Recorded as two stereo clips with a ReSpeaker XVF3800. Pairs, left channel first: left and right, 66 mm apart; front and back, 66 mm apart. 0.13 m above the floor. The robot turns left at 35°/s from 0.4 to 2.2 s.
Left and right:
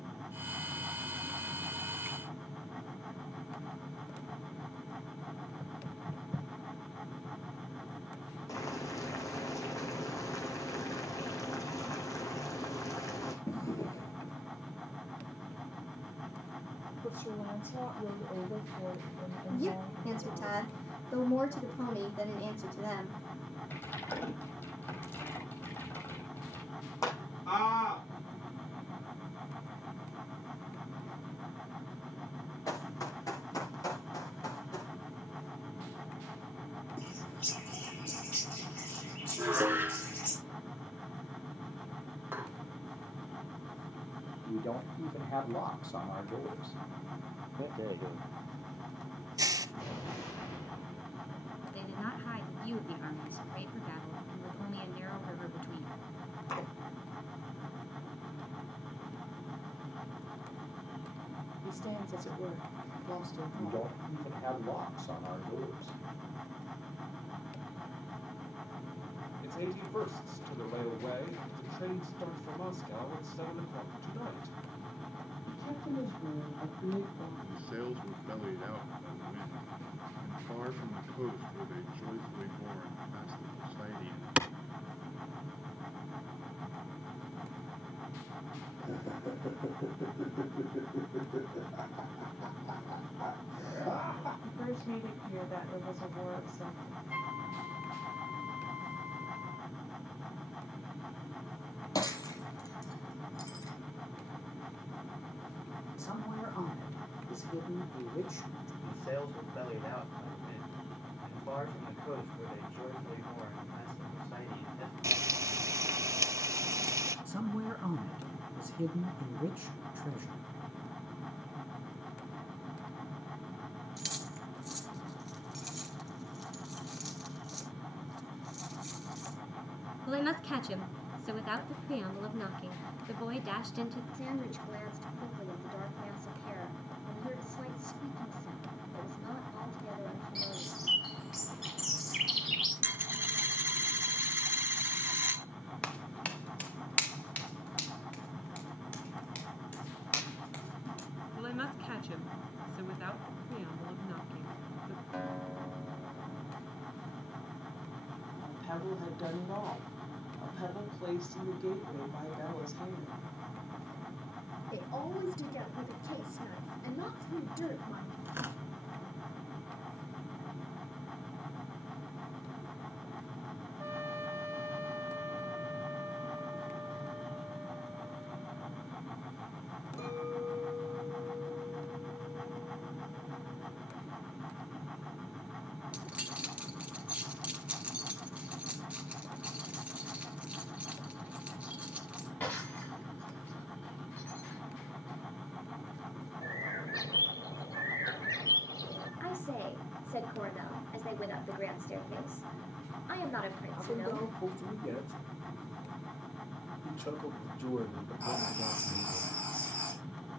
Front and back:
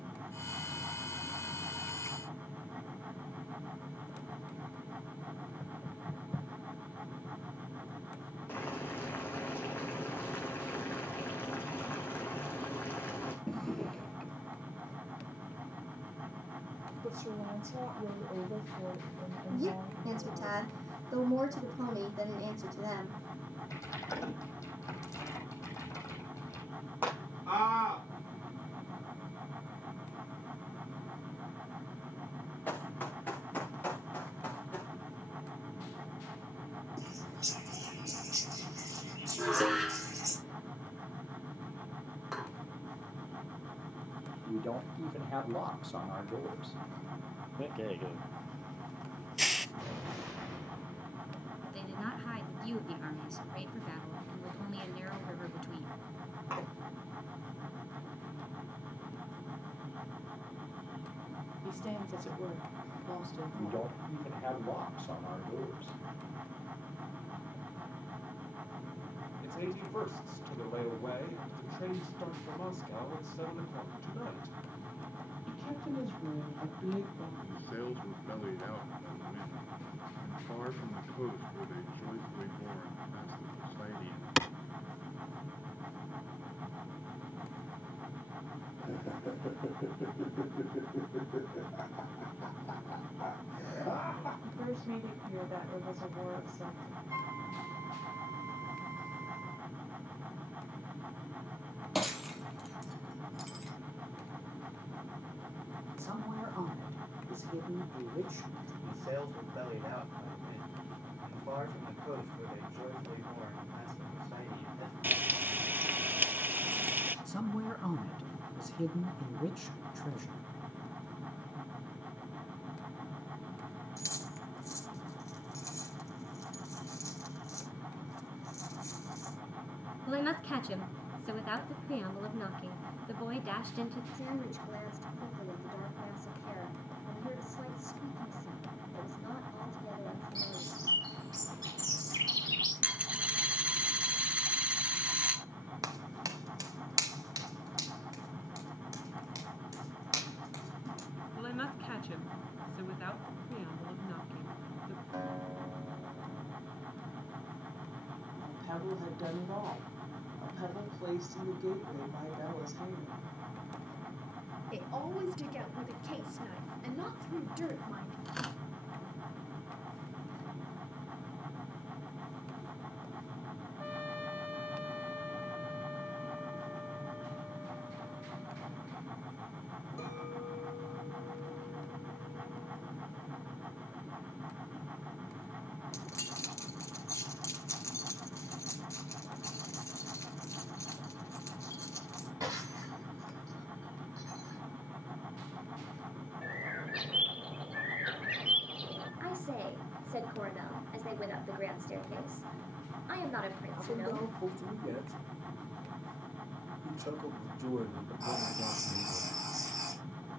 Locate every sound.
5.6 s knocking: 60° right, 1.2 m
8.5 s boiling: 55° left, 1.9 m
13.5 s a drawer: 80° left, 1.5 m
17.0 s a woman speaking: 135° left, 2.5 m
19.5 s a woman speaking: 150° left, 4 m
23.7 s typing on a keyboard: 35° left, 5 m
27.0 s a scream: 120° left, 8.5 m
32.7 s running footsteps: 60° left, 3.5 m
37.0 s a bird: 145° left, 5.5 m
39.4 s dishes clattering: 95° right, 1.0 m
44.5 s a man speaking: 90° left, 3.5 m
47.6 s a rattle: 90° right, 0.6 m
49.8 s an explosion: 100° left, 5 m
51.6 s a woman speaking: 70° left, 1.2 m
56.5 s a splash: 120° left, 9.5 m
61.6 s a woman speaking: 65° left, 4 m
63.5 s a man speaking: 60° left, 4 m
69.4 s a man speaking: 45° left, 4.5 m
75.5 s a woman speaking: 85° left, 4 m
77.4 s a man speaking: 35° right, 1.4 m
84.4 s a clap: 85° right, 1.1 m
88.8 s laughter: 55° left, 3 m
94.4 s a woman speaking: 135° left, 9 m
97.1 s a flute: 165° right, 2 m
102.0 s breaking glass: 90° left, 1.9 m
106.0 s a woman speaking: 130° left, 4.5 m
108.8 s a man speaking: 145° left, 8 m
115.0 s frying: 120° right, 0.6 m
117.2 s a woman speaking: 70° right, 1.5 m
124.0 s keys jangling: straight ahead, 1.7 m
130.1 s a woman speaking: 5° right, 1.2 m
134.1 s a woman speaking: 20° left, 2.5 m
140.3 s a bird: 175° right, 2.5 m
142.8 s a dropped coin: 120° right, 0.5 m
145.8 s footsteps: 165° left, 1.2 m; by 151.1 s 150° left, 7.5 m
151.4 s a woman speaking: 40° right, 1.3 m
155.1 s a guitar: 175° left, 1.9 m
158.4 s a woman speaking: 160° left, 5 m
164.7 s a woman speaking: 100° left, 3 m
168.2 s tearing paper: 80° right, 1.0 m
173.8 s a trumpet: 125° right, 2 m
180.0 s a clink: 45° left, 4 m
185.9 s keys jangling: 25° right, 1.7 m
192.4 s breaking glass: 150° left, 9 m
196.4 s a bird: 110° left, 0.8 m
199.2 s a woman speaking: 130° left, 2.5 m
203.7 s a man speaking: 145° left, 4.5 m
208.2 s writing: 150° left, 7 m